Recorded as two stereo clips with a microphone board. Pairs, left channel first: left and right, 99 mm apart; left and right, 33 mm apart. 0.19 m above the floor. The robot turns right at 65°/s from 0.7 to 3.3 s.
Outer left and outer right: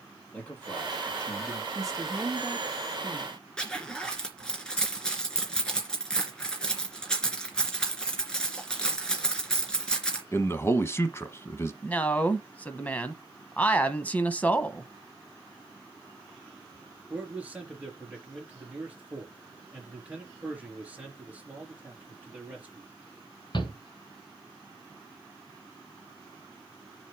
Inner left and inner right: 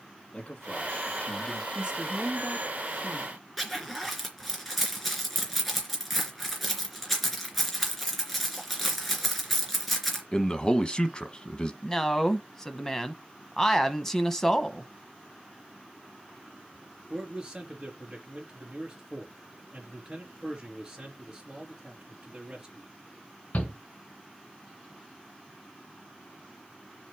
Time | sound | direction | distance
0.3 | a man speaking | 20° left | 4.5 m
1.7 | a woman speaking | 55° right | 2 m
3.6 | a zipper | 5° left (ahead or behind) | 3 m
10.3 | a man speaking | 25° left (ahead or behind) | 1.1 m
11.8 | a man speaking | 15° left (ahead or behind) | 1.1 m
17.1 | a man speaking | 15° right (ahead or behind) | 4 m
23.5 | a shout | 55° left (ahead or behind) | 2.5 m